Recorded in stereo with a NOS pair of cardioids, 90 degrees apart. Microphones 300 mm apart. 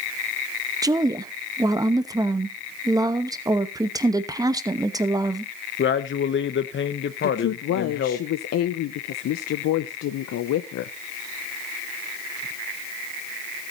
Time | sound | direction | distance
0.8 | a woman speaking | 10° right | 1.1 m
5.8 | a man speaking | 40° left | 0.9 m
7.2 | a woman speaking | 55° left | 0.8 m